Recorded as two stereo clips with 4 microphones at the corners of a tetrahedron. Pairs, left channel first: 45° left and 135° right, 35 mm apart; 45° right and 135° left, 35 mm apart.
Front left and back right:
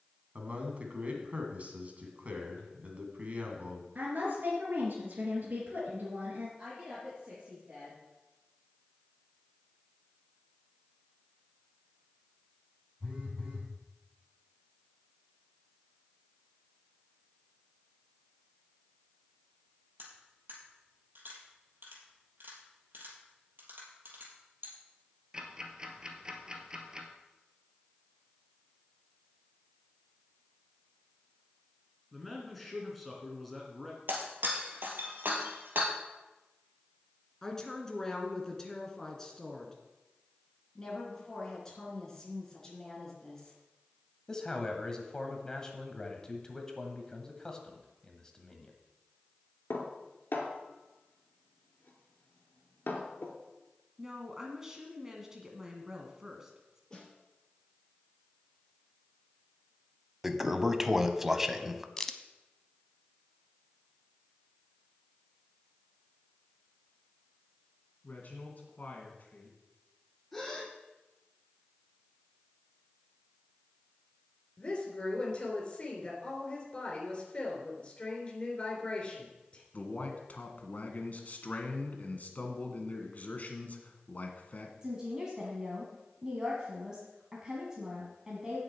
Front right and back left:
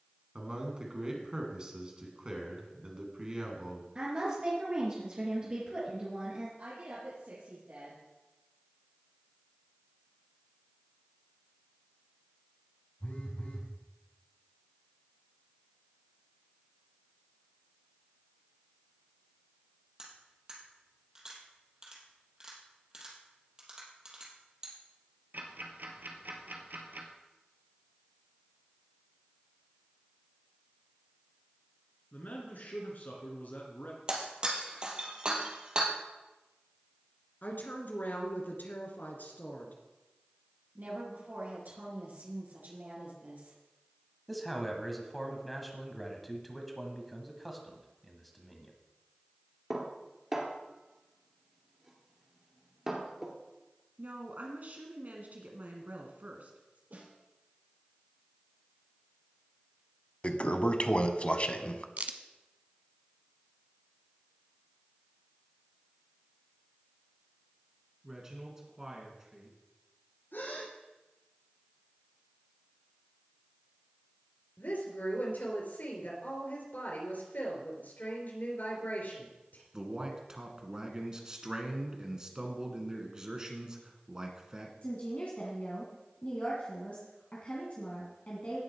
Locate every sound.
0.3 s a man speaking: 165° right, 2.5 m
4.0 s a woman speaking: 165° right, 3.5 m
6.6 s a woman speaking: 165° left, 5 m
13.0 s a phone buzzing: 70° right, 5 m
20.0 s cutlery clinking: 155° right, 3.5 m
25.3 s ticking: 155° left, 1.7 m
32.1 s a man speaking: 45° right, 3 m
34.1 s breaking glass: 160° right, 2.5 m
37.4 s a woman speaking: 30° right, 2.5 m
40.8 s a woman speaking: 115° left, 4 m
44.3 s a man speaking: 40° left, 1.5 m
49.7 s dishes clattering: 60° left, 2.5 m
54.0 s a woman speaking: 150° left, 1.7 m
56.9 s a snare drum: 115° left, 6 m
60.2 s a toilet flushing: 60° right, 0.6 m
62.0 s a crack: 115° left, 0.7 m
68.0 s a man speaking: 65° left, 2 m
70.3 s a gasp: 40° right, 3.5 m
74.6 s a woman speaking: 15° right, 3.5 m
79.7 s a man speaking: 75° left, 1.9 m
84.8 s a woman speaking: 75° right, 2 m